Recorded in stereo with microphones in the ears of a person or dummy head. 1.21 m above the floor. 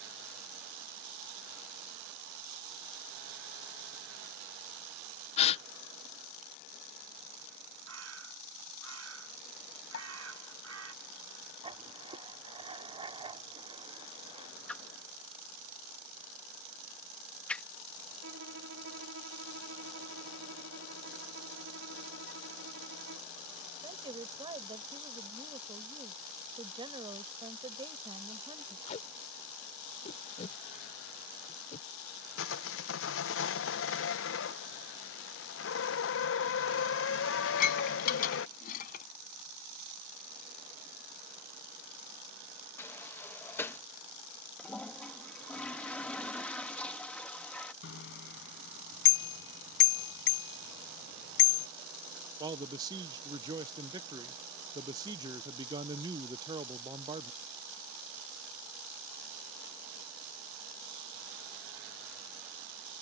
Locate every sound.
5.4 s a gasp: 30° left (ahead or behind)
7.9 s a bird: 85° right
9.9 s a pop: 75° left (ahead or behind)
11.6 s writing: 30° right (ahead or behind)
14.7 s a whoosh: 10° left (ahead or behind)
18.2 s a violin: 65° right (ahead or behind)
23.8 s a woman speaking: 20° right (ahead or behind)
28.9 s tape being pulled: 45° left (ahead or behind)
32.4 s sawing: 55° left (ahead or behind)
37.5 s dishes clattering: 55° left (ahead or behind)
42.8 s a sliding door: 10° left (ahead or behind)
44.6 s a toilet flushing: 5° left (ahead or behind)
47.8 s a bicycle bell: 75° left (ahead or behind)
52.4 s a man speaking: 25° right (ahead or behind)